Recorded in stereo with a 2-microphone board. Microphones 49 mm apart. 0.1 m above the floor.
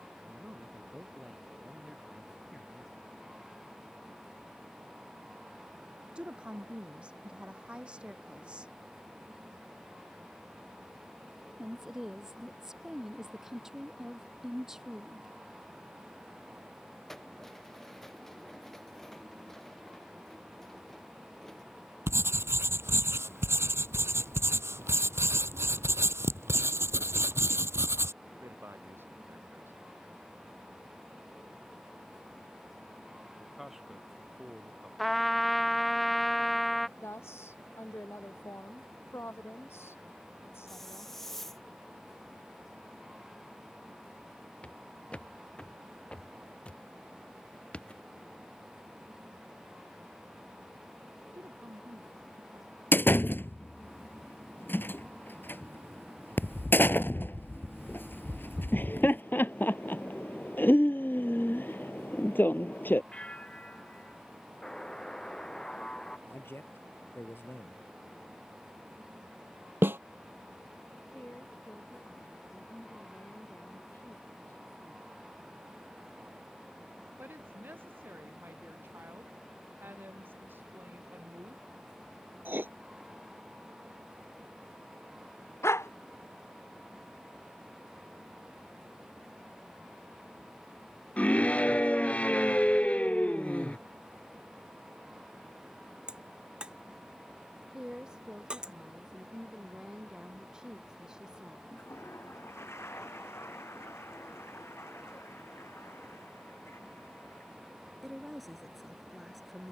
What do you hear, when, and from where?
0.3 s a man speaking: 5° right (ahead or behind)
6.2 s a woman speaking: 25° right (ahead or behind)
11.6 s a woman speaking: 10° right (ahead or behind)
17.1 s keys jangling: 10° left (ahead or behind)
22.1 s writing: 70° right (ahead or behind)
28.3 s a man speaking: 55° right (ahead or behind)
33.4 s a man speaking: 5° right (ahead or behind)
35.0 s a trumpet: centre (ahead or behind)
37.0 s a woman speaking: 65° left (ahead or behind)
40.7 s a hiss: 5° left (ahead or behind)
44.6 s footsteps: 25° left (ahead or behind)
51.3 s a woman speaking: 60° right (ahead or behind)
52.9 s a door slam: 50° left (ahead or behind)
58.7 s laughter: 45° left (ahead or behind)
63.1 s a bell: 25° left (ahead or behind)
64.6 s a buzzer: 15° left (ahead or behind)
66.3 s a man speaking: 55° left (ahead or behind)
69.8 s a snare drum: 55° right (ahead or behind)
71.1 s a woman speaking: 45° left (ahead or behind)
77.2 s a woman speaking: 45° right (ahead or behind)
82.5 s writing: 50° right (ahead or behind)
85.6 s a dog barking: 75° left (ahead or behind)
91.2 s a scream: 30° left (ahead or behind)
96.1 s a crack: 20° right (ahead or behind)
97.7 s a woman speaking: 15° right (ahead or behind)
101.7 s a toilet flushing: 65° left (ahead or behind)
108.0 s a woman speaking: centre (ahead or behind)